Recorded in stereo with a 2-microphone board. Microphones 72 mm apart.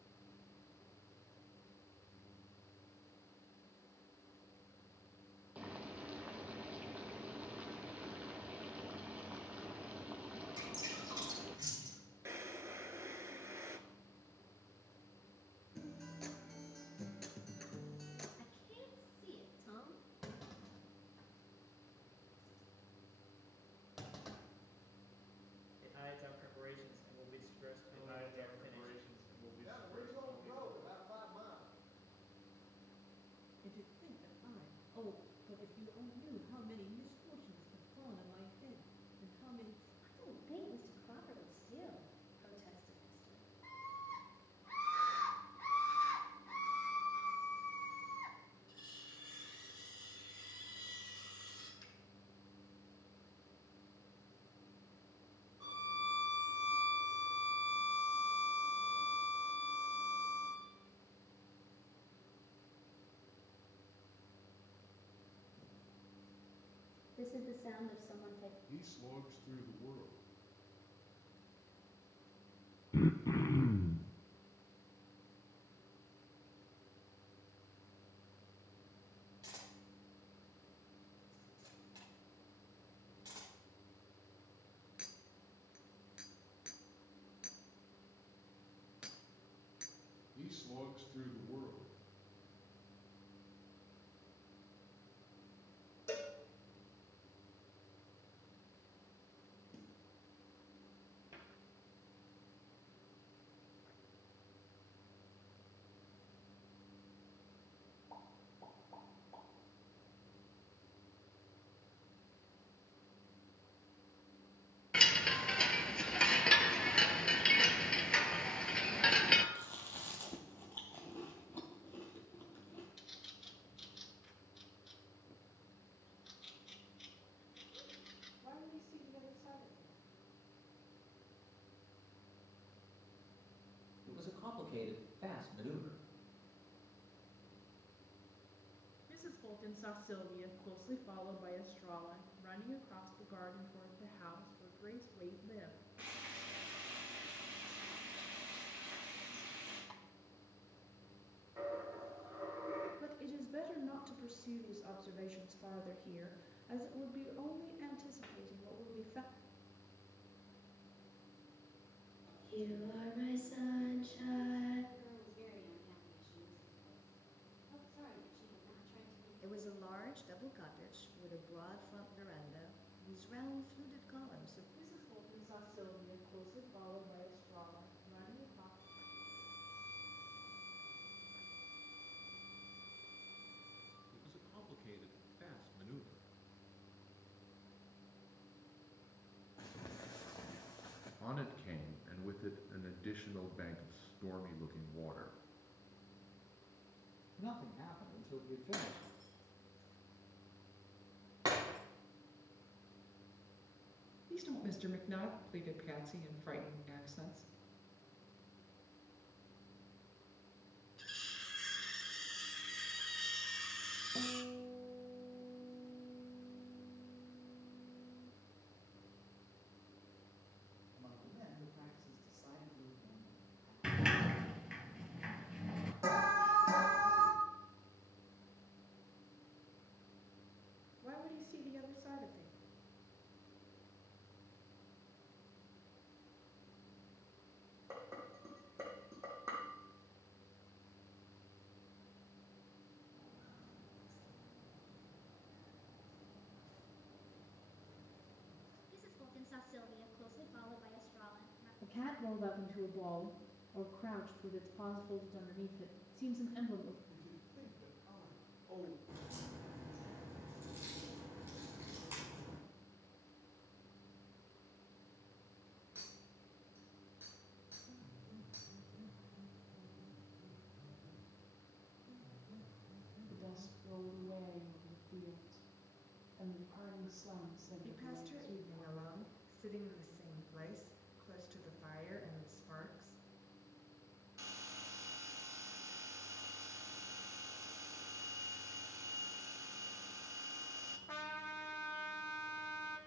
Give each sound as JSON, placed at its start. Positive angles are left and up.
{"t": 5.5, "sound": "boiling", "side_deg": -20, "distance_m": 1.0}
{"t": 10.6, "sound": "dripping", "side_deg": -80, "distance_m": 5.0}
{"t": 12.2, "sound": "a drawer", "side_deg": -40, "distance_m": 0.6}
{"t": 15.8, "sound": "a guitar", "side_deg": 5, "distance_m": 1.3}
{"t": 18.4, "sound": "a woman speaking", "side_deg": 25, "distance_m": 1.7}
{"t": 20.2, "sound": "a clunk", "side_deg": 0, "distance_m": 2.5}
{"t": 25.8, "sound": "a man speaking", "side_deg": -45, "distance_m": 1.9}
{"t": 27.9, "sound": "a man speaking", "side_deg": 0, "distance_m": 6.0}
{"t": 29.6, "sound": "a man speaking", "side_deg": -70, "distance_m": 4.0}
{"t": 33.6, "sound": "a man speaking", "side_deg": -30, "distance_m": 2.0}
{"t": 40.0, "sound": "a woman speaking", "side_deg": 25, "distance_m": 2.5}
{"t": 43.6, "sound": "a scream", "side_deg": 30, "distance_m": 3.5}
{"t": 48.7, "sound": "cutlery clinking", "side_deg": 70, "distance_m": 1.6}
{"t": 51.8, "sound": "a finger snap", "side_deg": 70, "distance_m": 2.5}
{"t": 55.6, "sound": "a violin", "side_deg": -65, "distance_m": 3.5}
{"t": 65.6, "sound": "typing on a keyboard", "side_deg": 35, "distance_m": 2.0}
{"t": 68.7, "sound": "a man speaking", "side_deg": 45, "distance_m": 1.6}
{"t": 72.9, "sound": "throat clearing", "side_deg": 55, "distance_m": 0.5}
{"t": 79.4, "sound": "a camera shutter", "side_deg": -65, "distance_m": 5.0}
{"t": 85.0, "sound": "a clink", "side_deg": -15, "distance_m": 0.8}
{"t": 90.3, "sound": "a man speaking", "side_deg": -10, "distance_m": 3.0}
{"t": 96.1, "sound": "a cowbell", "side_deg": 35, "distance_m": 2.5}
{"t": 99.7, "sound": "a snare drum", "side_deg": 10, "distance_m": 1.6}
{"t": 101.3, "sound": "a cupboard door", "side_deg": -45, "distance_m": 2.0}
{"t": 108.1, "sound": "a pop", "side_deg": 45, "distance_m": 3.0}
{"t": 114.9, "sound": "a chime", "side_deg": 10, "distance_m": 0.6}
{"t": 119.5, "sound": "chewing", "side_deg": 30, "distance_m": 1.5}
{"t": 123.0, "sound": "a bird", "side_deg": -5, "distance_m": 1.1}
{"t": 128.4, "sound": "a woman speaking", "side_deg": -45, "distance_m": 6.0}
{"t": 134.1, "sound": "a man speaking", "side_deg": -65, "distance_m": 3.0}
{"t": 139.1, "sound": "a woman speaking", "side_deg": 30, "distance_m": 1.2}
{"t": 146.0, "sound": "frying", "side_deg": -25, "distance_m": 4.0}
{"t": 149.9, "sound": "tapping", "side_deg": 5, "distance_m": 1.0}
{"t": 151.6, "sound": "a dropped coin", "side_deg": -40, "distance_m": 3.5}
{"t": 153.0, "sound": "a woman speaking", "side_deg": -10, "distance_m": 1.6}
{"t": 158.2, "sound": "a cupboard door", "side_deg": 15, "distance_m": 3.0}
{"t": 162.3, "sound": "singing", "side_deg": 20, "distance_m": 3.0}
{"t": 164.9, "sound": "a woman speaking", "side_deg": 15, "distance_m": 5.0}
{"t": 169.4, "sound": "a woman speaking", "side_deg": 15, "distance_m": 1.1}
{"t": 174.8, "sound": "a woman speaking", "side_deg": -65, "distance_m": 3.5}
{"t": 178.8, "sound": "a violin", "side_deg": 35, "distance_m": 0.9}
{"t": 184.1, "sound": "a man speaking", "side_deg": -10, "distance_m": 1.1}
{"t": 189.6, "sound": "crumpling", "side_deg": 60, "distance_m": 1.3}
{"t": 191.2, "sound": "a man speaking", "side_deg": 20, "distance_m": 1.2}
{"t": 197.4, "sound": "a man speaking", "side_deg": 50, "distance_m": 2.0}
{"t": 198.7, "sound": "breaking glass", "side_deg": -65, "distance_m": 4.5}
{"t": 204.3, "sound": "a woman speaking", "side_deg": 5, "distance_m": 1.7}
{"t": 211.0, "sound": "cutlery clinking", "side_deg": 5, "distance_m": 0.7}
{"t": 214.2, "sound": "a guitar", "side_deg": 20, "distance_m": 1.6}
{"t": 220.9, "sound": "a man speaking", "side_deg": -70, "distance_m": 5.0}
{"t": 223.8, "sound": "a sliding door", "side_deg": -10, "distance_m": 0.9}
{"t": 226.0, "sound": "an alarm", "side_deg": -45, "distance_m": 2.0}
{"t": 231.0, "sound": "a woman speaking", "side_deg": -30, "distance_m": 1.2}
{"t": 237.9, "sound": "dishes clattering", "side_deg": -40, "distance_m": 3.0}
{"t": 243.1, "sound": "footsteps", "side_deg": -35, "distance_m": 5.5}
{"t": 248.9, "sound": "a woman speaking", "side_deg": 5, "distance_m": 1.1}
{"t": 251.8, "sound": "a woman speaking", "side_deg": 15, "distance_m": 2.5}
{"t": 257.1, "sound": "a man speaking", "side_deg": -55, "distance_m": 3.5}
{"t": 259.1, "sound": "a crack", "side_deg": -35, "distance_m": 4.0}
{"t": 265.9, "sound": "a clink", "side_deg": -30, "distance_m": 2.5}
{"t": 267.9, "sound": "a piano", "side_deg": -60, "distance_m": 1.4}
{"t": 273.3, "sound": "a woman speaking", "side_deg": -55, "distance_m": 2.0}
{"t": 277.8, "sound": "a woman speaking", "side_deg": -10, "distance_m": 1.7}
{"t": 284.4, "sound": "a bell", "side_deg": -45, "distance_m": 0.6}
{"t": 291.1, "sound": "a trumpet", "side_deg": 35, "distance_m": 1.2}